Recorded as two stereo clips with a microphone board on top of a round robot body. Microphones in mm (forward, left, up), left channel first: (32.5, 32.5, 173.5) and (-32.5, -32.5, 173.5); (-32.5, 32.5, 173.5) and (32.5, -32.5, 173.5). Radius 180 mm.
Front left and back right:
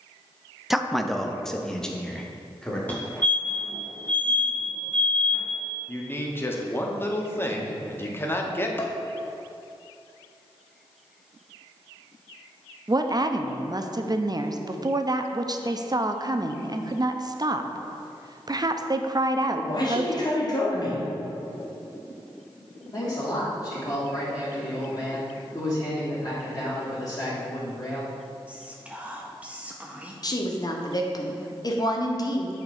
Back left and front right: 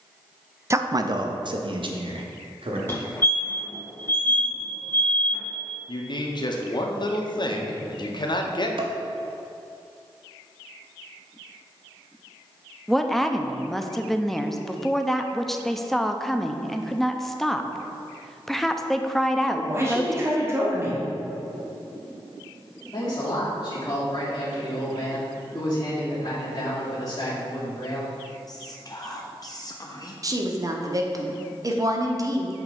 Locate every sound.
0.7 s a man speaking: 50° right, 0.7 m; by 2.8 s 35° right, 1.7 m
2.9 s a fire alarm: 100° left, 2.5 m
5.9 s a man speaking: 110° left, 1.2 m
8.8 s dishes clattering: 25° right, 1.0 m
12.9 s a woman speaking: 140° right, 0.8 m
19.5 s a man speaking: 10° left, 1.7 m
22.9 s a man speaking: 90° left, 2.5 m
28.5 s whispering: 155° left, 1.5 m
30.2 s a woman speaking: 5° left, 1.2 m